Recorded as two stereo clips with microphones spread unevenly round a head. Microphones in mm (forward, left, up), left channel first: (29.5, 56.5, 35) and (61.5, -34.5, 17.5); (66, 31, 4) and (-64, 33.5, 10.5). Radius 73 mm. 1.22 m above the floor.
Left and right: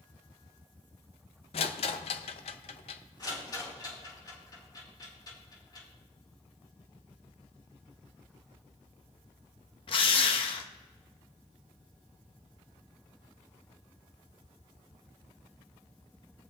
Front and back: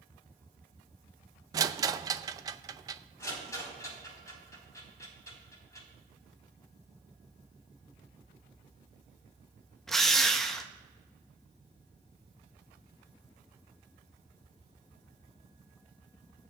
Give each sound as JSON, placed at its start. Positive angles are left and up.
{"t": 1.5, "sound": "a rattle", "azimuth_deg": 120, "distance_m": 0.5}
{"t": 3.2, "sound": "a rattle", "azimuth_deg": 65, "distance_m": 5.0}
{"t": 9.9, "sound": "a drill", "azimuth_deg": 85, "distance_m": 1.0}